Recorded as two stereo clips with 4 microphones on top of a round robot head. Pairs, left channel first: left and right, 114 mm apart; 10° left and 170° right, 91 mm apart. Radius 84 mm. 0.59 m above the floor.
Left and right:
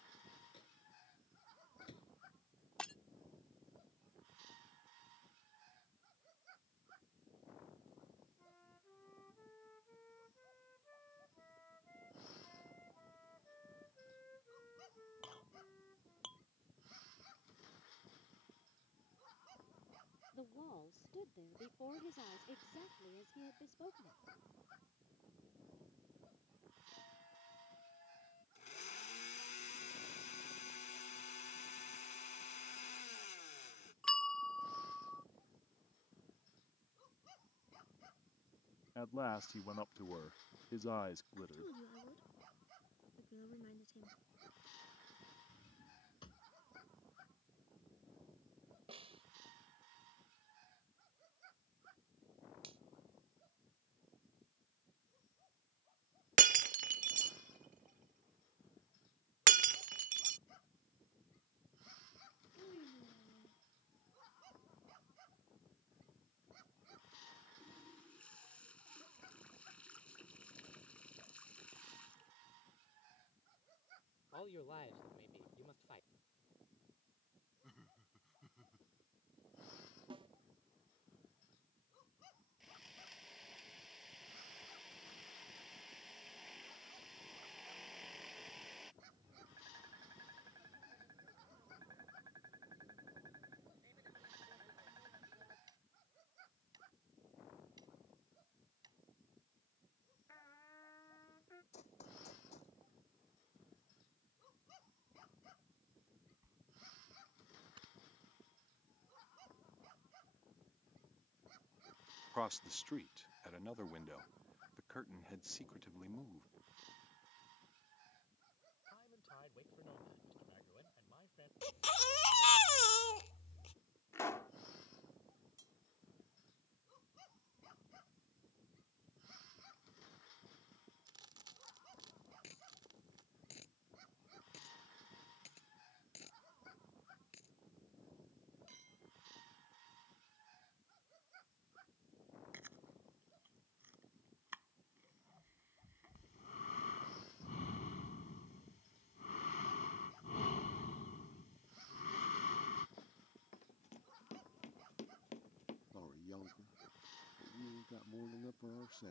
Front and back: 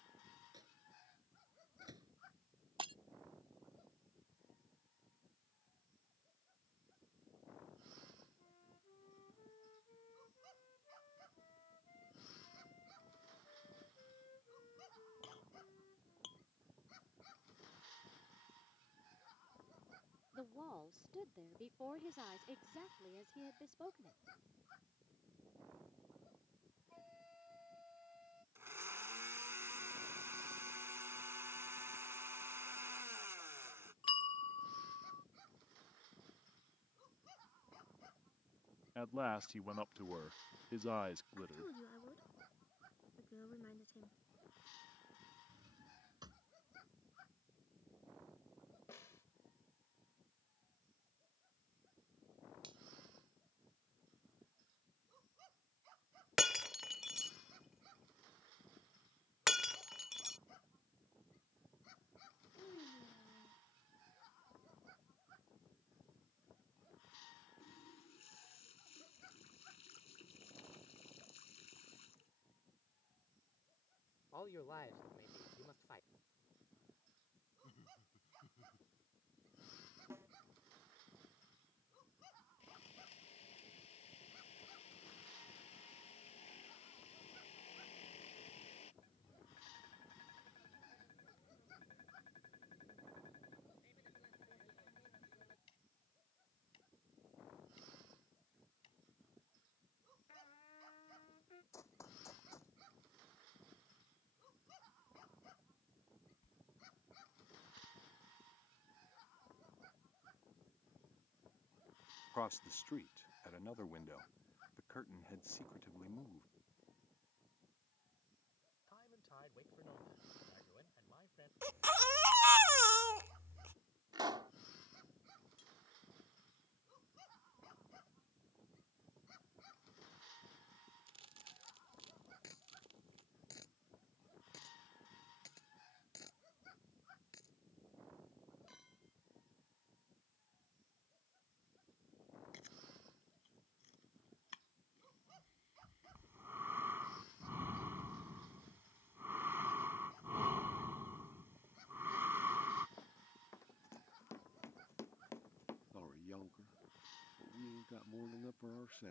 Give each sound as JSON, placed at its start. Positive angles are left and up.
{"t": 0.5, "sound": "a microwave", "azimuth_deg": 145}
{"t": 2.8, "sound": "breaking glass", "azimuth_deg": 175}
{"t": 8.4, "sound": "a flute", "azimuth_deg": 15}
{"t": 15.2, "sound": "a clink", "azimuth_deg": -5}
{"t": 20.3, "sound": "a woman speaking", "azimuth_deg": 110}
{"t": 26.9, "sound": "a flute", "azimuth_deg": 105}
{"t": 28.6, "sound": "a blender", "azimuth_deg": 125}
{"t": 34.0, "sound": "a bell", "azimuth_deg": 5}
{"t": 39.0, "sound": "a man speaking", "azimuth_deg": 120}
{"t": 41.4, "sound": "a woman speaking", "azimuth_deg": 80}
{"t": 45.5, "sound": "a drawer", "azimuth_deg": 145}
{"t": 48.9, "sound": "a snare drum", "azimuth_deg": -55}
{"t": 52.6, "sound": "a finger snap", "azimuth_deg": -135}
{"t": 56.4, "sound": "breaking glass", "azimuth_deg": -80}
{"t": 62.5, "sound": "a child speaking", "azimuth_deg": 65}
{"t": 67.6, "sound": "a running tap", "azimuth_deg": 10}
{"t": 74.3, "sound": "a man speaking", "azimuth_deg": 65}
{"t": 77.6, "sound": "laughter", "azimuth_deg": 0}
{"t": 80.1, "sound": "a snare drum", "azimuth_deg": -115}
{"t": 82.6, "sound": "sawing", "azimuth_deg": 0}
{"t": 89.0, "sound": "tapping", "azimuth_deg": -30}
{"t": 95.7, "sound": "ticking", "azimuth_deg": -35}
{"t": 100.3, "sound": "a trumpet", "azimuth_deg": 30}
{"t": 101.7, "sound": "running footsteps", "azimuth_deg": 65}
{"t": 106.4, "sound": "a sliding door", "azimuth_deg": -25}
{"t": 107.8, "sound": "snoring", "azimuth_deg": -45}
{"t": 112.3, "sound": "a man speaking", "azimuth_deg": -5}
{"t": 118.9, "sound": "a man speaking", "azimuth_deg": 50}
{"t": 121.6, "sound": "a baby crying", "azimuth_deg": 125}
{"t": 124.1, "sound": "a pop", "azimuth_deg": 155}
{"t": 125.6, "sound": "cutlery clinking", "azimuth_deg": -30}
{"t": 131.1, "sound": "a crack", "azimuth_deg": -145}
{"t": 132.4, "sound": "a dropped coin", "azimuth_deg": 60}
{"t": 138.7, "sound": "a clink", "azimuth_deg": -85}
{"t": 142.5, "sound": "chewing", "azimuth_deg": -20}
{"t": 146.2, "sound": "breathing", "azimuth_deg": 125}
{"t": 153.0, "sound": "running footsteps", "azimuth_deg": 65}
{"t": 155.9, "sound": "a man speaking", "azimuth_deg": 75}